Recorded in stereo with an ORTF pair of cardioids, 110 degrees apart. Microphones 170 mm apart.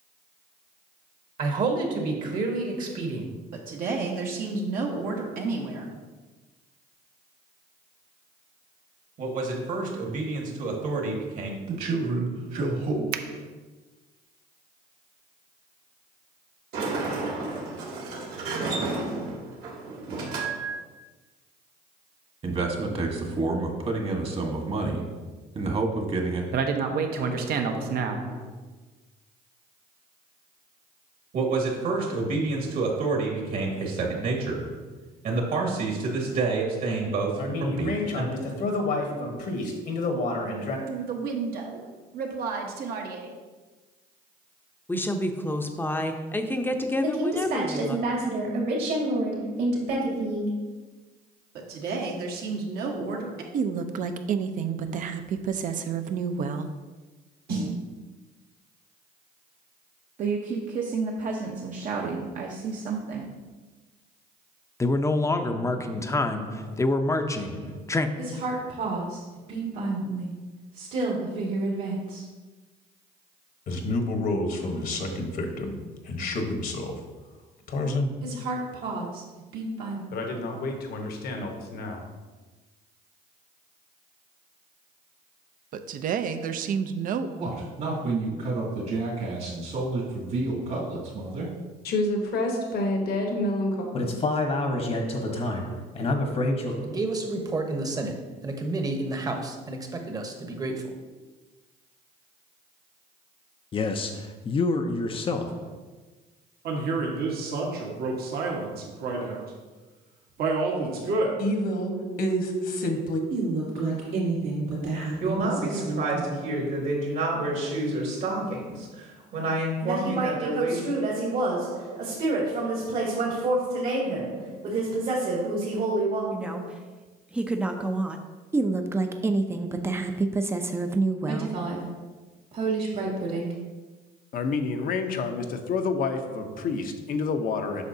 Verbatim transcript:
I hold it to be clearly expedient. But today there seemed no order anywhere. What was at first obedience to authority became, the children shall hope. Investment takes the form of putting in a sum of money in the hope of getting it. But I did not wait to understand all this now. What was at first obedience to authority became a second nature, and the Parsis to this day abstain both from being. The great charge is to throw the wife of a priest into the water and drown. Through the window, replied Thénardier. We shall be close by and can get together whenever we like. The king dispatched as ambassador a rich young lord named Bécafigue. But today there seemed no order. He looked like anything but the happy possessor of new wealth. Though you keep kissing the peasants and shouting, I see something. They were no longer marking time. They were marching. Tramp. His heart paused, beat violently. Still the figure advanced. As Nubal rose from his second victim and shook himself, Tarzan. His heart paused, beat violently. But I did not wait to understand all this now. But today there seemed no... What? Not when you cut up the jackass and sold it for veal cutlets, Mother. She was impressed by a dead melancholy. But it's five hours yet till the time, and I'm afraid she'll... Gave us a report in the Senate and a committee in the House and expected us to be grateful. Yes, you're yourself. On hearing this, Sancho broke silence and cried out, by all that's good. Evil is simply... You look like anything but that. You will not be surprised to hear that they do not wear shoes or stockings. When I inform that he might be construed as he was, a spirit from this place went forth to name him, with his possessive whose he wholly walked. No, he could not go on. He looked like anything but the happy possessor of new wealth. twenty-five. Polish bread pudding. Armenian rain charm is to throw the wife of a priest into the water and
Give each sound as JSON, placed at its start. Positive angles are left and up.
{"t": 1.4, "sound": "a man speaking", "azimuth_deg": -55, "distance_m": 1.6}
{"t": 3.5, "sound": "a woman speaking", "azimuth_deg": -60, "distance_m": 1.2}
{"t": 9.2, "sound": "a man speaking", "azimuth_deg": -50, "distance_m": 1.7}
{"t": 11.7, "sound": "a man speaking", "azimuth_deg": -55, "distance_m": 2.0}
{"t": 13.1, "sound": "a finger snap", "azimuth_deg": -65, "distance_m": 0.5}
{"t": 16.7, "sound": "a sliding door", "azimuth_deg": -70, "distance_m": 1.8}
{"t": 22.4, "sound": "a man speaking", "azimuth_deg": -35, "distance_m": 1.4}
{"t": 26.5, "sound": "a man speaking", "azimuth_deg": -70, "distance_m": 1.0}
{"t": 31.3, "sound": "a man speaking", "azimuth_deg": -60, "distance_m": 2.0}
{"t": 37.4, "sound": "a man speaking", "azimuth_deg": 65, "distance_m": 1.3}
{"t": 40.9, "sound": "a woman speaking", "azimuth_deg": -65, "distance_m": 1.3}
{"t": 44.9, "sound": "a woman speaking", "azimuth_deg": 10, "distance_m": 0.7}
{"t": 47.0, "sound": "a woman speaking", "azimuth_deg": -65, "distance_m": 2.5}
{"t": 51.5, "sound": "a woman speaking", "azimuth_deg": -70, "distance_m": 1.5}
{"t": 53.5, "sound": "a woman speaking", "azimuth_deg": -55, "distance_m": 0.7}
{"t": 57.5, "sound": "a snare drum", "azimuth_deg": -65, "distance_m": 1.9}
{"t": 60.2, "sound": "a woman speaking", "azimuth_deg": -50, "distance_m": 0.9}
{"t": 64.8, "sound": "a man speaking", "azimuth_deg": 20, "distance_m": 0.6}
{"t": 68.2, "sound": "a woman speaking", "azimuth_deg": -70, "distance_m": 2.5}
{"t": 73.7, "sound": "a man speaking", "azimuth_deg": 60, "distance_m": 1.2}
{"t": 78.2, "sound": "a woman speaking", "azimuth_deg": -70, "distance_m": 1.9}
{"t": 80.1, "sound": "a man speaking", "azimuth_deg": 70, "distance_m": 1.1}
{"t": 85.7, "sound": "a woman speaking", "azimuth_deg": -55, "distance_m": 0.6}
{"t": 87.4, "sound": "a man speaking", "azimuth_deg": -60, "distance_m": 2.5}
{"t": 91.8, "sound": "a woman speaking", "azimuth_deg": 70, "distance_m": 1.2}
{"t": 93.9, "sound": "a man speaking", "azimuth_deg": 45, "distance_m": 1.1}
{"t": 96.8, "sound": "a man speaking", "azimuth_deg": -20, "distance_m": 1.1}
{"t": 103.7, "sound": "a man speaking", "azimuth_deg": 35, "distance_m": 0.5}
{"t": 106.7, "sound": "a man speaking", "azimuth_deg": -65, "distance_m": 1.5}
{"t": 111.4, "sound": "a woman speaking", "azimuth_deg": 60, "distance_m": 1.3}
{"t": 113.3, "sound": "a woman speaking", "azimuth_deg": -60, "distance_m": 3.5}
{"t": 115.2, "sound": "a woman speaking", "azimuth_deg": -70, "distance_m": 3.0}
{"t": 119.8, "sound": "a woman speaking", "azimuth_deg": -65, "distance_m": 2.0}
{"t": 126.3, "sound": "a woman speaking", "azimuth_deg": -5, "distance_m": 0.5}
{"t": 128.5, "sound": "a woman speaking", "azimuth_deg": -15, "distance_m": 0.5}
{"t": 131.3, "sound": "a woman speaking", "azimuth_deg": -60, "distance_m": 2.5}
{"t": 134.3, "sound": "a man speaking", "azimuth_deg": 60, "distance_m": 0.8}